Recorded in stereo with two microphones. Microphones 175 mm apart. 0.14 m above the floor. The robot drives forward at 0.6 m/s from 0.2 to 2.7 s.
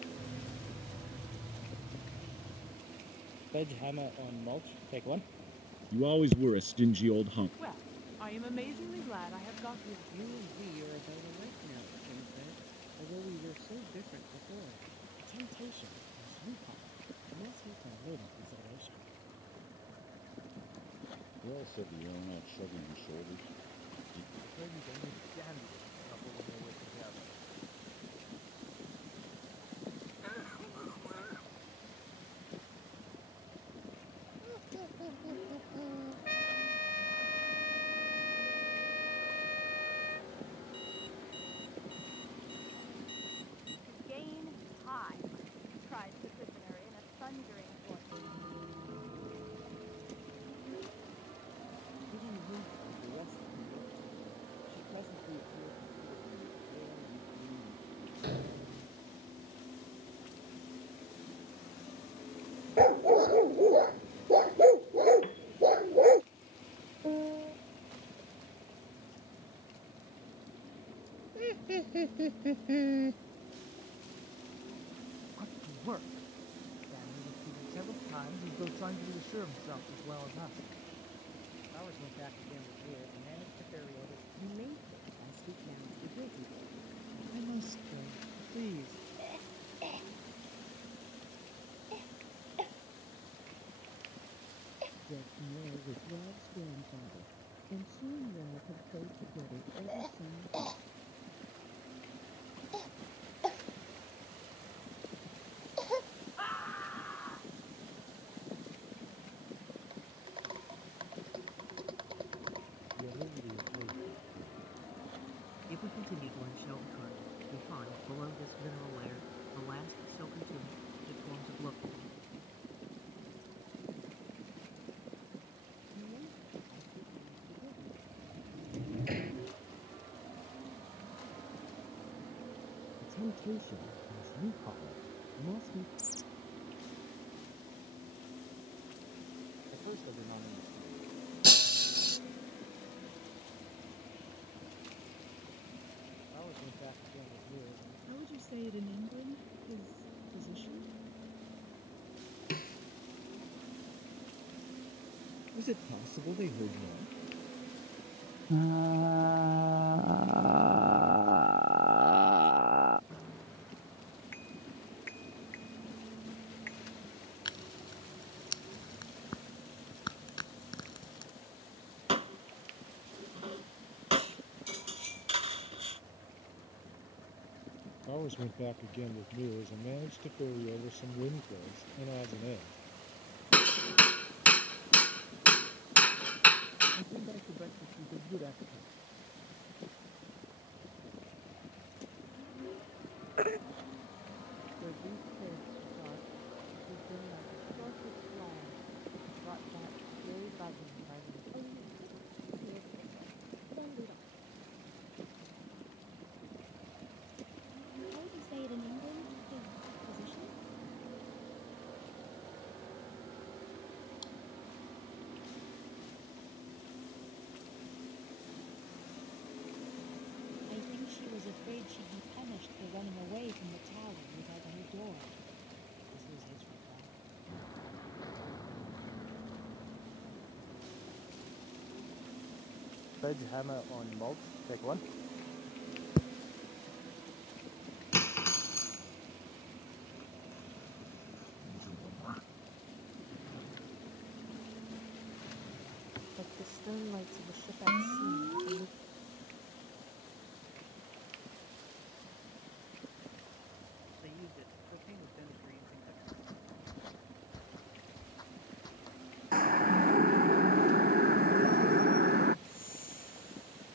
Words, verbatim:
Sledgehammer on mulch. Take one. You always were a stingy old hunk. Well, I am amazingly glad I have got you. You and we are about alike now, Jimfred, although we were so different before. Temptation, as you call it, must take a little consideration. They all said the aeronaut shrugging his shoulders. The Claytons are the dandiest couple when they were together. Gain time, cries the prisoner in a thundering voice. Getting wind of the rest of the world, she presently appeared before him, pale and gleaming. Got to work. Danny repeated several times as though trying to reassure himself as well as us. Powers went back again with Weird and managed to ferry over you made it and speak down to the guilty boy. I must go, please. Just Moore was Rob's grandfather, and she and Rob had played together ever since. If we continue to unshelve the current, we find, below this mineral layer, the last silken tunic that forms a blowpool. The temptation, as you call it, must be... At first I did not understand. Went back again with Weird. How would you say it in England? His position? Is it possible they heard more? Uh... Powers went back again with mirrors and managed to ferry over some wind clothes and odds and ends. I came back to breakfast with a good appetite. For a brief space, she thought, it had been like a short-lived flash, brought back day by day by little. Oh yes, smeared this way, one little. How would you say it in England? His position? I think she was afraid she'd be punished for running away from the tower without any door. This was his reply. Sledgehammer on mulch. Take one. Like the stern lights of a ship at sea. They used it for painted dentistry and things like that.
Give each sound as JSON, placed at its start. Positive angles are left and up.
{"t": 3.5, "sound": "hammering", "side_deg": -50}
{"t": 5.9, "sound": "a man speaking", "side_deg": -45}
{"t": 7.6, "sound": "a woman speaking", "side_deg": 0}
{"t": 10.1, "sound": "a woman speaking", "side_deg": -60}
{"t": 15.2, "sound": "a woman speaking", "side_deg": -45}
{"t": 21.4, "sound": "a man speaking", "side_deg": 50}
{"t": 24.4, "sound": "a man speaking", "side_deg": 15}
{"t": 30.2, "sound": "a cough", "side_deg": 5}
{"t": 34.4, "sound": "laughter", "side_deg": -25}
{"t": 36.2, "sound": "a trumpet", "side_deg": 55}
{"t": 40.7, "sound": "an alarm clock", "side_deg": 30}
{"t": 43.9, "sound": "a woman speaking", "side_deg": 5}
{"t": 48.1, "sound": "a bell", "side_deg": -35}
{"t": 52.1, "sound": "a woman speaking", "side_deg": -35}
{"t": 58.2, "sound": "a door slam", "side_deg": -70}
{"t": 62.8, "sound": "a dog barking", "side_deg": -60}
{"t": 65.2, "sound": "a piano", "side_deg": 45}
{"t": 67.0, "sound": "a piano", "side_deg": -30}
{"t": 71.3, "sound": "laughter", "side_deg": -55}
{"t": 75.4, "sound": "a man speaking", "side_deg": -25}
{"t": 81.7, "sound": "a man speaking", "side_deg": 5}
{"t": 84.4, "sound": "a woman speaking", "side_deg": -55}
{"t": 87.3, "sound": "a woman speaking", "side_deg": -50}
{"t": 89.2, "sound": "a cough", "side_deg": -45}
{"t": 95.0, "sound": "a woman speaking", "side_deg": 20}
{"t": 99.9, "sound": "a cough", "side_deg": 5}
{"t": 106.4, "sound": "a scream", "side_deg": 10}
{"t": 109.9, "sound": "typing on a keyboard", "side_deg": -30}
{"t": 113.0, "sound": "a man speaking", "side_deg": -50}
{"t": 115.7, "sound": "a man speaking", "side_deg": 10}
{"t": 121.8, "sound": "a squeak", "side_deg": -25}
{"t": 125.9, "sound": "a woman speaking", "side_deg": -50}
{"t": 128.1, "sound": "a sliding door", "side_deg": -60}
{"t": 133.0, "sound": "a woman speaking", "side_deg": -15}
{"t": 136.0, "sound": "a bird", "side_deg": 20}
{"t": 139.7, "sound": "a man speaking", "side_deg": -50}
{"t": 141.4, "sound": "breaking glass", "side_deg": -65}
{"t": 146.3, "sound": "a man speaking", "side_deg": 30}
{"t": 148.1, "sound": "a woman speaking", "side_deg": -40}
{"t": 152.5, "sound": "a snare drum", "side_deg": 55}
{"t": 155.6, "sound": "a man speaking", "side_deg": -60}
{"t": 158.5, "sound": "frying", "side_deg": -70}
{"t": 163.1, "sound": "a bicycle bell", "side_deg": 10}
{"t": 167.4, "sound": "tearing paper", "side_deg": 25}
{"t": 172.1, "sound": "dishes clattering", "side_deg": -35}
{"t": 178.1, "sound": "a man speaking", "side_deg": 40}
{"t": 183.5, "sound": "hammering", "side_deg": 10}
{"t": 186.9, "sound": "a man speaking", "side_deg": -15}
{"t": 193.4, "sound": "a baby crying", "side_deg": -55}
{"t": 194.8, "sound": "a woman speaking", "side_deg": -20}
{"t": 201.5, "sound": "a woman speaking", "side_deg": -70}
{"t": 208.1, "sound": "a woman speaking", "side_deg": -45}
{"t": 214.2, "sound": "chewing", "side_deg": 25}
{"t": 220.7, "sound": "a man speaking", "side_deg": -40}
{"t": 227.5, "sound": "an explosion", "side_deg": 20}
{"t": 233.2, "sound": "hammering", "side_deg": 25}
{"t": 238.1, "sound": "cutlery clinking", "side_deg": 15}
{"t": 243.3, "sound": "a drawer", "side_deg": 20}
{"t": 246.4, "sound": "a woman speaking", "side_deg": -25}
{"t": 247.9, "sound": "a bell", "side_deg": -35}
{"t": 254.2, "sound": "a man speaking", "side_deg": -55}
{"t": 256.3, "sound": "footsteps", "side_deg": 20}
{"t": 259.5, "sound": "a siren", "side_deg": -55}
{"t": 262.6, "sound": "a whoosh", "side_deg": 55}